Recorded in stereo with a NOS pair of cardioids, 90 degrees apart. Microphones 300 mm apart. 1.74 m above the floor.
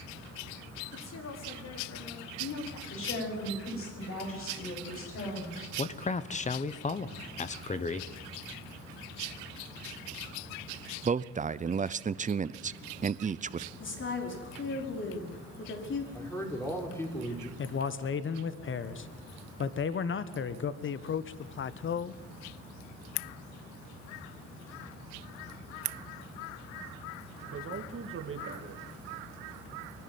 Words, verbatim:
What craft shall we follow? Asked Gregory. Both died in less than two minutes, and each with... The sky was clear blue, with a few... I heard that all the people... It was laden with pears, but they were not very good. They approached the plateau. Those old tubes are made that way.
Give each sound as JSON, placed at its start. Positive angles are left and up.
{"t": 0.9, "sound": "a woman speaking", "azimuth_deg": 60, "distance_m": 4.5}
{"t": 2.9, "sound": "a woman speaking", "azimuth_deg": 45, "distance_m": 10.0}
{"t": 5.8, "sound": "a man speaking", "azimuth_deg": 25, "distance_m": 1.0}
{"t": 11.1, "sound": "a man speaking", "azimuth_deg": -25, "distance_m": 0.7}
{"t": 13.8, "sound": "a woman speaking", "azimuth_deg": 40, "distance_m": 5.0}
{"t": 16.1, "sound": "a man speaking", "azimuth_deg": 10, "distance_m": 5.0}
{"t": 17.6, "sound": "a man speaking", "azimuth_deg": 40, "distance_m": 1.4}
{"t": 20.8, "sound": "a man speaking", "azimuth_deg": 40, "distance_m": 0.8}
{"t": 27.4, "sound": "a man speaking", "azimuth_deg": -45, "distance_m": 2.5}